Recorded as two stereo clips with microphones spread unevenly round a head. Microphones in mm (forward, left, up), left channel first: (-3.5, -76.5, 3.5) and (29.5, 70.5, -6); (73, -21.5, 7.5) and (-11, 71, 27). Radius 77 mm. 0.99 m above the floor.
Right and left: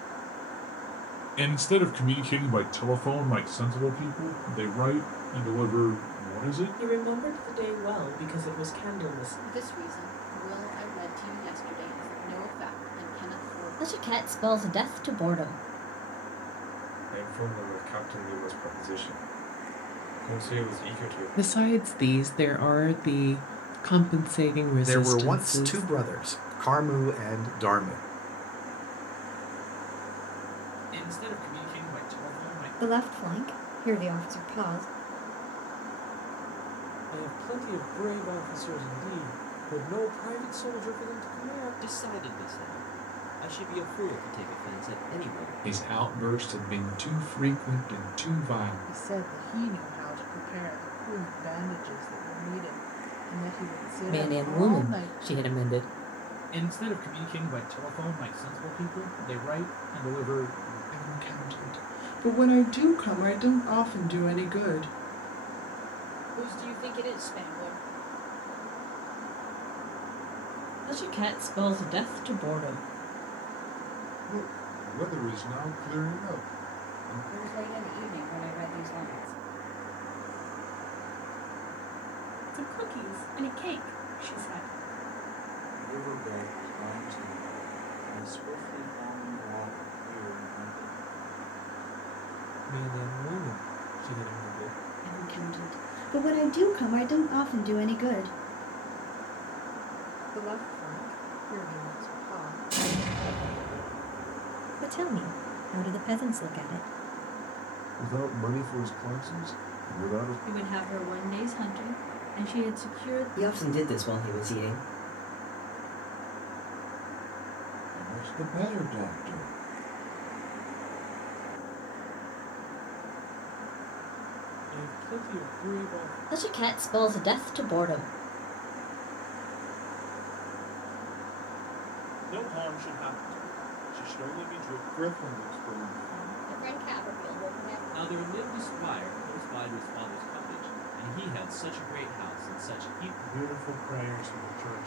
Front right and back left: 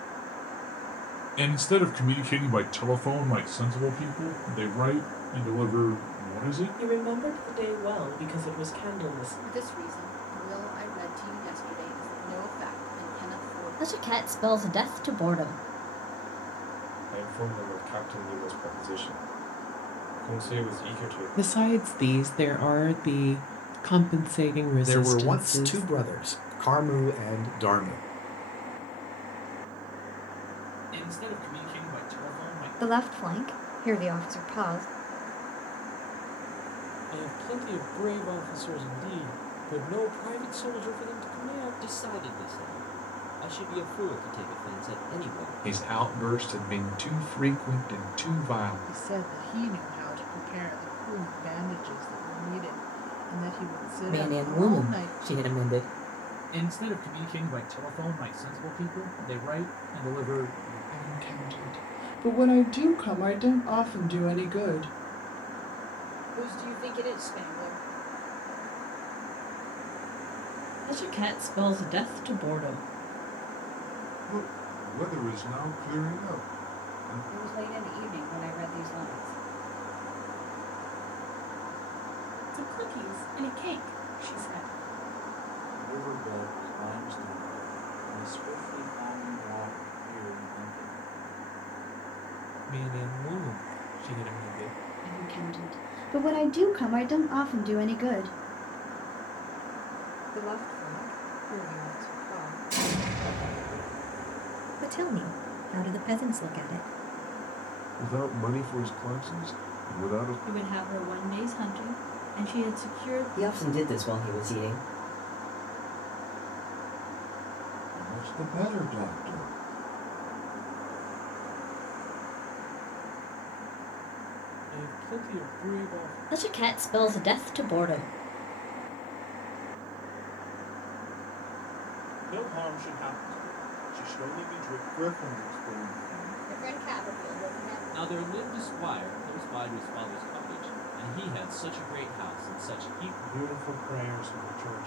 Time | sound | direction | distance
1.4 | a man speaking | 60° right | 1.0 m
6.8 | a woman speaking | 110° left | 2.5 m
9.4 | a woman speaking | 145° left | 2.5 m
13.8 | a woman speaking | 85° left | 0.7 m
17.1 | a man speaking | 95° left | 2 m
21.4 | a woman speaking | 75° right | 0.6 m
24.8 | a man speaking | 15° right | 0.8 m
30.9 | a man speaking | 100° left | 2.5 m
32.8 | a woman speaking | 45° left | 0.9 m
37.1 | a man speaking | 35° right | 0.8 m
41.8 | a man speaking | 75° right | 0.8 m
45.6 | a man speaking | 30° left | 1.2 m
48.9 | a woman speaking | 145° left | 0.8 m
54.1 | a man speaking | 160° right | 0.7 m
56.5 | a man speaking | straight behind | 0.6 m
60.9 | a woman speaking | 100° right | 1.1 m
66.3 | a woman speaking | 115° left | 2.5 m
70.9 | a woman speaking | 125° left | 1.1 m
74.3 | a man speaking | 130° left | 1.5 m
77.3 | a woman speaking | 150° left | 1.7 m
82.5 | a woman speaking | 160° left | 1.9 m
85.8 | a man speaking | 110° left | 3 m
92.7 | a man speaking | 35° right | 0.9 m
95.0 | a woman speaking | 135° right | 0.9 m
100.3 | a woman speaking | 5° right | 1.1 m
102.7 | an explosion | 135° left | 2.5 m
104.8 | a woman speaking | 125° left | 0.6 m
108.0 | a man speaking | 25° left | 0.8 m
110.5 | a woman speaking | 110° left | 1.4 m
113.4 | a man speaking | 95° right | 1.0 m
118.0 | a man speaking | 125° left | 1.3 m
124.7 | a man speaking | 120° left | 0.9 m
126.3 | a woman speaking | 40° right | 0.8 m
132.3 | a man speaking | 140° left | 1.8 m
134.9 | a man speaking | 125° left | 2 m
136.5 | a woman speaking | 160° right | 1.1 m
137.9 | a man speaking | 85° left | 0.8 m
143.2 | a man speaking | 110° left | 2.0 m